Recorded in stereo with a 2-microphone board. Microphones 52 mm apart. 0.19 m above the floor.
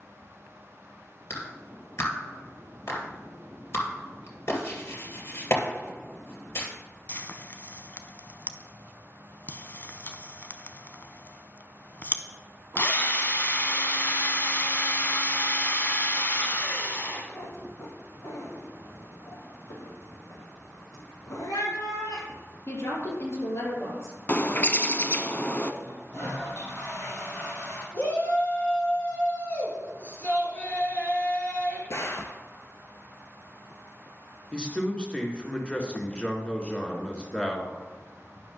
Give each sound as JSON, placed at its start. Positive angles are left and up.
{"t": 1.3, "sound": "a clap", "side_deg": 45, "distance_m": 2.5}
{"t": 7.1, "sound": "frying", "side_deg": 35, "distance_m": 0.6}
{"t": 12.8, "sound": "a drill", "side_deg": 40, "distance_m": 1.2}
{"t": 17.3, "sound": "a cat meowing", "side_deg": 70, "distance_m": 3.5}
{"t": 22.7, "sound": "a woman speaking", "side_deg": 55, "distance_m": 3.5}
{"t": 24.3, "sound": "a bird", "side_deg": 35, "distance_m": 0.7}
{"t": 25.8, "sound": "a toilet flushing", "side_deg": 35, "distance_m": 5.5}
{"t": 27.9, "sound": "a shout", "side_deg": 35, "distance_m": 3.5}
{"t": 31.9, "sound": "a gunshot", "side_deg": 50, "distance_m": 1.7}
{"t": 34.5, "sound": "a man speaking", "side_deg": 15, "distance_m": 2.5}